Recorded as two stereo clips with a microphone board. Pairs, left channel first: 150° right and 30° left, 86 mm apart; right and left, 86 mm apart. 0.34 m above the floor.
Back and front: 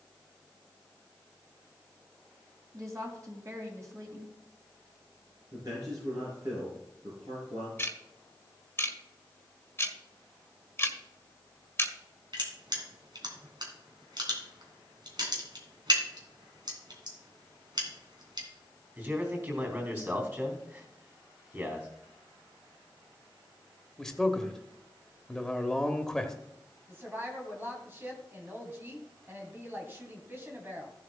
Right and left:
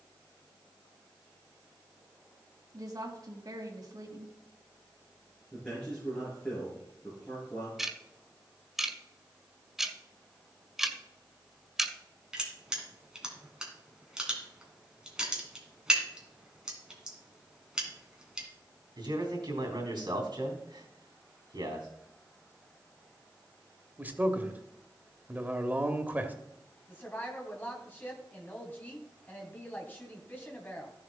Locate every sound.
2.7 s a woman speaking: 70° left, 2.5 m
5.5 s a man speaking: 15° right, 6 m
7.8 s ticking: 170° left, 1.2 m
12.3 s crushing: 10° left, 3 m
19.0 s a man speaking: 90° left, 3.5 m
24.0 s a man speaking: 135° left, 1.2 m
26.9 s a woman speaking: 25° right, 2.5 m